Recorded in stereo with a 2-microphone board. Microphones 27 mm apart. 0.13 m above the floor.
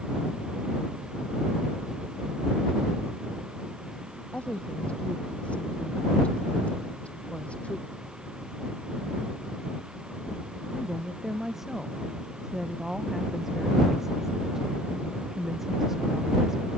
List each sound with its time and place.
4.3 s a woman speaking: 50° left (ahead or behind)
10.7 s a woman speaking: 15° right (ahead or behind)